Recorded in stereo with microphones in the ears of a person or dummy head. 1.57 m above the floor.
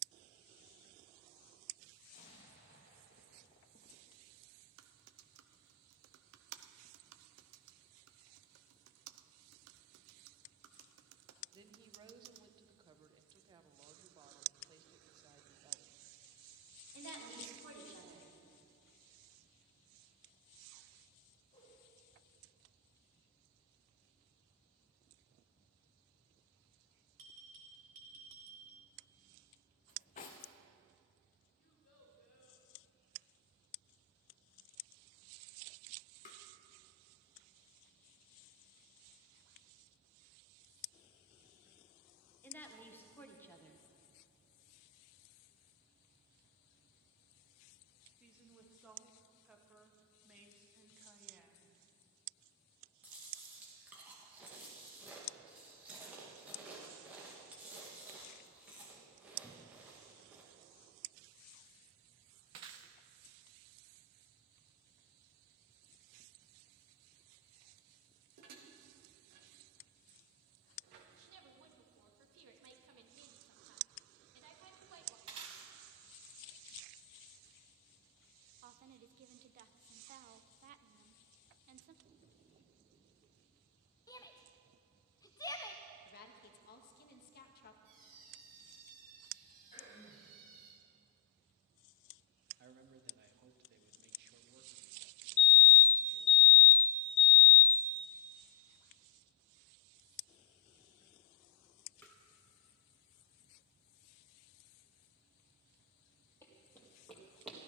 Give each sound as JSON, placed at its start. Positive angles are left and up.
{"t": 2.1, "sound": "an explosion", "side_deg": 25, "distance_m": 0.9}
{"t": 4.8, "sound": "typing on a keyboard", "side_deg": -90, "distance_m": 0.8}
{"t": 11.5, "sound": "a woman speaking", "side_deg": -25, "distance_m": 1.1}
{"t": 16.9, "sound": "a woman speaking", "side_deg": -70, "distance_m": 3.5}
{"t": 21.5, "sound": "a whoosh", "side_deg": 30, "distance_m": 6.5}
{"t": 27.2, "sound": "a bell", "side_deg": -45, "distance_m": 1.8}
{"t": 29.9, "sound": "cutlery clinking", "side_deg": 25, "distance_m": 0.7}
{"t": 31.6, "sound": "a child speaking", "side_deg": 50, "distance_m": 3.0}
{"t": 36.2, "sound": "tapping", "side_deg": 40, "distance_m": 1.0}
{"t": 42.4, "sound": "a woman speaking", "side_deg": 10, "distance_m": 1.6}
{"t": 48.2, "sound": "a woman speaking", "side_deg": 0, "distance_m": 1.8}
{"t": 53.0, "sound": "chewing", "side_deg": -5, "distance_m": 2.0}
{"t": 59.4, "sound": "a cupboard door", "side_deg": 5, "distance_m": 0.7}
{"t": 62.5, "sound": "breaking glass", "side_deg": -20, "distance_m": 0.6}
{"t": 68.4, "sound": "dishes clattering", "side_deg": -50, "distance_m": 1.7}
{"t": 71.2, "sound": "a woman speaking", "side_deg": -75, "distance_m": 1.9}
{"t": 75.3, "sound": "breaking glass", "side_deg": -35, "distance_m": 2.5}
{"t": 78.6, "sound": "a woman speaking", "side_deg": -50, "distance_m": 0.7}
{"t": 82.0, "sound": "a splash", "side_deg": -30, "distance_m": 0.9}
{"t": 84.1, "sound": "a shout", "side_deg": 20, "distance_m": 0.7}
{"t": 86.0, "sound": "a woman speaking", "side_deg": 50, "distance_m": 1.6}
{"t": 87.8, "sound": "a squeak", "side_deg": -40, "distance_m": 5.5}
{"t": 89.7, "sound": "throat clearing", "side_deg": 40, "distance_m": 5.0}
{"t": 92.6, "sound": "a man speaking", "side_deg": -55, "distance_m": 1.3}
{"t": 95.4, "sound": "a fire alarm", "side_deg": 70, "distance_m": 1.2}
{"t": 102.0, "sound": "tapping", "side_deg": 5, "distance_m": 1.4}
{"t": 106.4, "sound": "running footsteps", "side_deg": 10, "distance_m": 2.5}